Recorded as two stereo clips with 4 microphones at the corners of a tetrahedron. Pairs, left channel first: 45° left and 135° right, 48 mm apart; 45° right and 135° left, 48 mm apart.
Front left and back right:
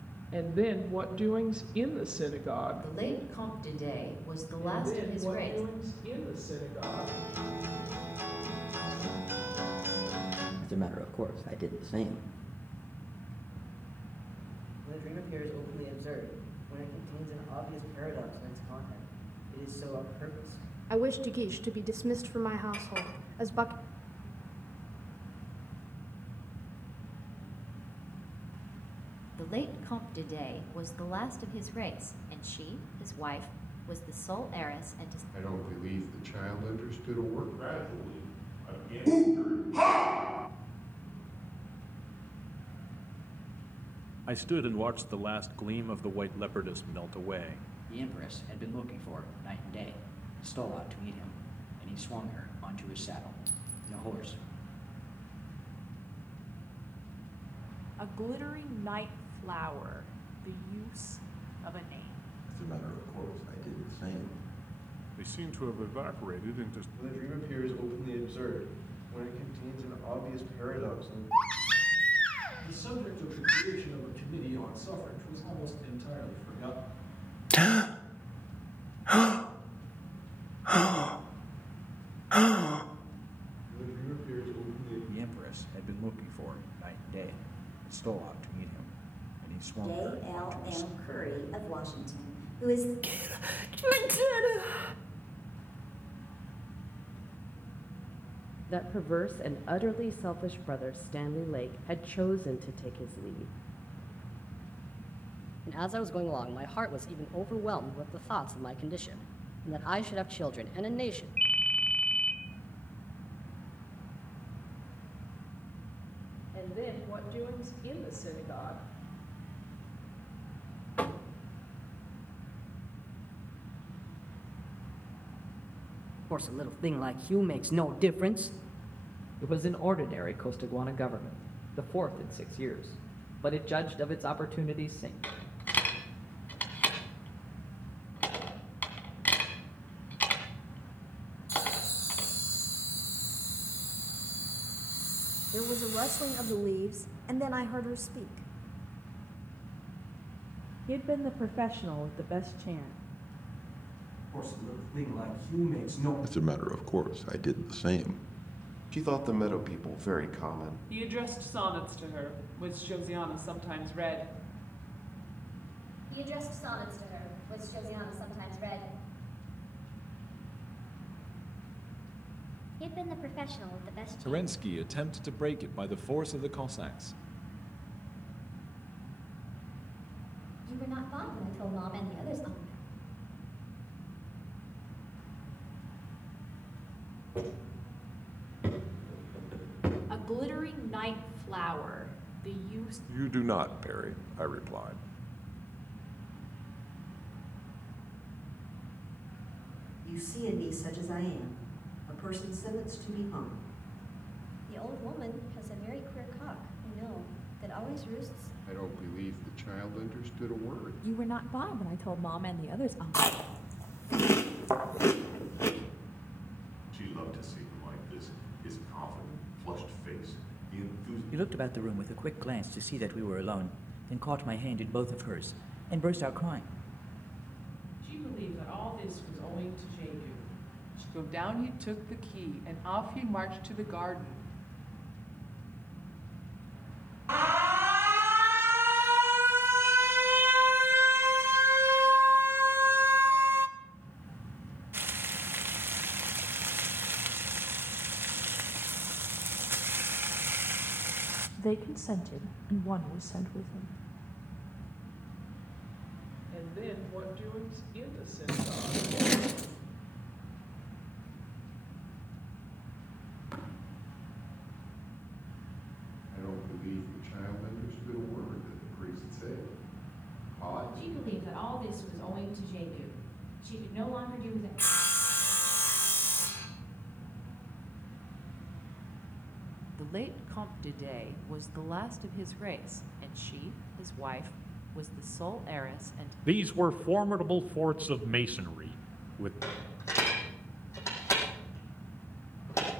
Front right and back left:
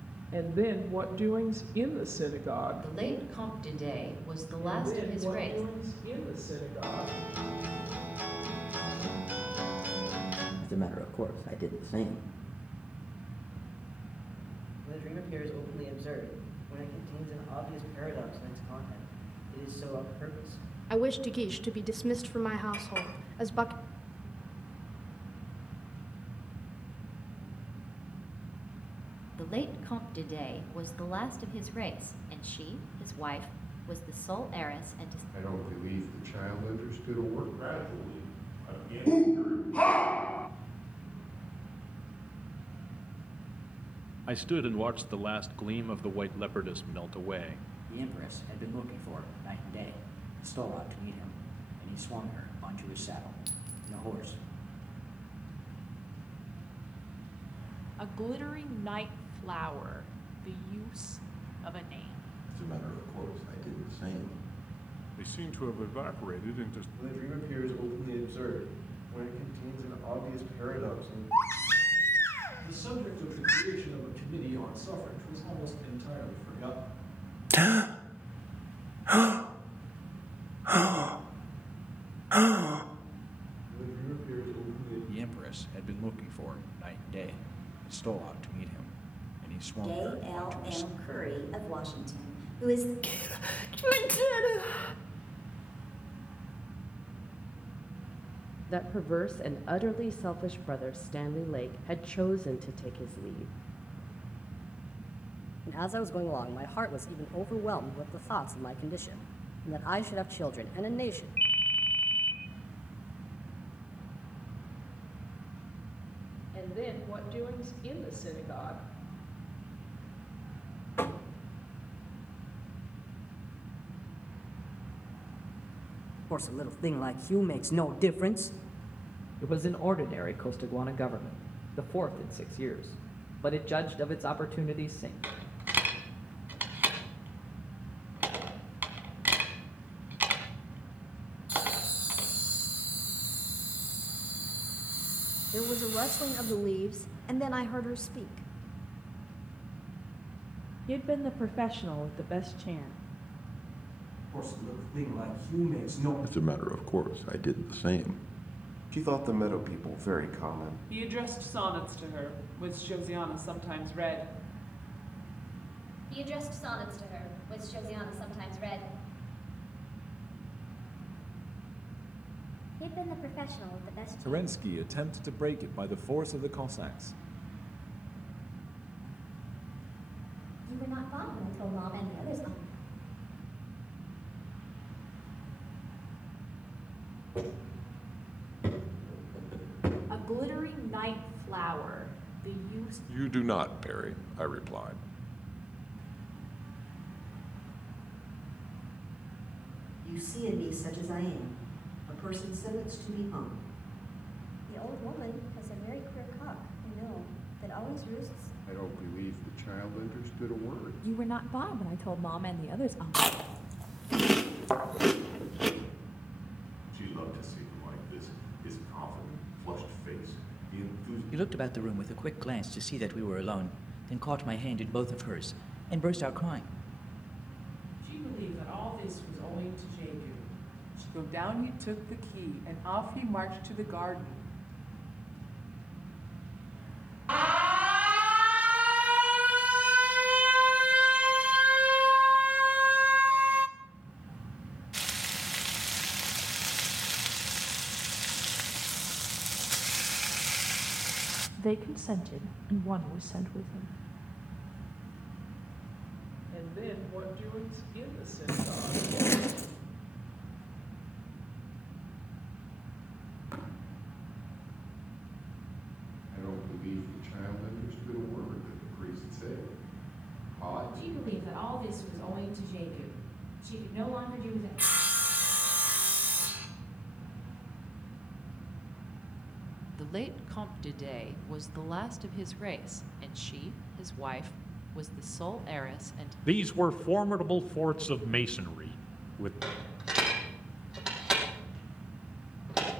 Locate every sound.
0.3 s a woman speaking: 155° left, 0.9 m
2.8 s a woman speaking: 65° left, 4 m
4.6 s a woman speaking: 150° left, 3.5 m
6.8 s a guitar: 175° right, 2.5 m
10.6 s a man speaking: 65° right, 1.1 m
14.8 s a man speaking: 170° right, 4.5 m
20.9 s a woman speaking: 130° right, 1.3 m
22.7 s a clink: 5° right, 3 m
29.4 s a woman speaking: 10° left, 1.4 m
35.3 s a man speaking: 135° left, 5 m
37.6 s a man speaking: 130° left, 7.5 m
39.1 s a shout: 50° right, 0.7 m
44.3 s a man speaking: 165° right, 0.6 m
47.9 s a man speaking: 115° left, 2.5 m
53.5 s a clink: 50° left, 1.9 m
58.0 s a woman speaking: 155° right, 1.3 m
62.5 s a man speaking: 80° left, 6 m
65.2 s a man speaking: 95° right, 1.0 m
67.0 s a man speaking: 155° left, 5.5 m
71.3 s a baby crying: 20° right, 1.0 m
72.6 s a man speaking: 90° left, 9.5 m
77.5 s a gasp: 110° left, 0.8 m
83.7 s a man speaking: 150° left, 4 m
85.1 s a man speaking: 135° right, 1.4 m
89.8 s a woman speaking: 40° left, 4 m
93.0 s a sneeze: 95° right, 0.9 m
98.7 s a woman speaking: 10° left, 0.6 m
105.7 s a man speaking: 25° right, 0.6 m
111.4 s a ringtone: 5° right, 0.8 m
116.5 s a woman speaking: 20° left, 3 m
121.0 s knocking: 10° right, 1.1 m
126.3 s a man speaking: 75° right, 0.7 m
129.4 s a man speaking: 5° right, 0.8 m
135.2 s a dropped coin: 95° left, 1.8 m
141.5 s laughter: 80° left, 5.5 m
145.5 s a woman speaking: 115° right, 0.9 m
150.9 s a woman speaking: 140° right, 0.7 m
154.3 s a man speaking: 95° left, 8.5 m
156.2 s a man speaking: 25° right, 0.9 m
158.9 s a man speaking: 150° left, 1.5 m
160.9 s a woman speaking: 175° left, 2.5 m
166.1 s a woman speaking: 155° right, 5 m
172.8 s a woman speaking: 30° right, 2 m
174.2 s a man speaking: 140° left, 0.7 m
180.7 s a woman speaking: 150° left, 5 m
187.3 s footsteps: 175° left, 5 m; by 190.0 s 160° left, 6 m
190.1 s a woman speaking: 140° left, 3 m
193.1 s a man speaking: 135° right, 0.8 m
200.0 s a woman speaking: 80° left, 9 m
204.7 s a woman speaking: 40° right, 3 m
208.7 s a man speaking: 30° right, 1.9 m
211.0 s a woman speaking: straight ahead, 0.9 m
213.1 s chewing: 40° left, 1.3 m
214.7 s a thud: 140° right, 3 m
216.9 s a man speaking: 135° left, 8.5 m
221.3 s a man speaking: 120° right, 0.8 m
228.0 s a woman speaking: 100° left, 7 m
231.1 s a woman speaking: 160° left, 1.8 m
237.3 s an alarm: 170° right, 0.8 m
244.9 s frying: 135° right, 0.7 m
251.6 s a woman speaking: 75° left, 0.7 m
256.5 s a woman speaking: 165° left, 4.5 m
258.5 s scissors: 30° right, 2.5 m
263.5 s tapping: 125° left, 5 m
266.3 s a man speaking: 95° left, 7 m
270.9 s a woman speaking: 105° left, 8.5 m
274.8 s sawing: 85° left, 1.9 m
280.0 s a woman speaking: 145° right, 1.0 m
286.5 s a man speaking: 100° right, 0.7 m
289.6 s a dropped coin: 60° left, 4.5 m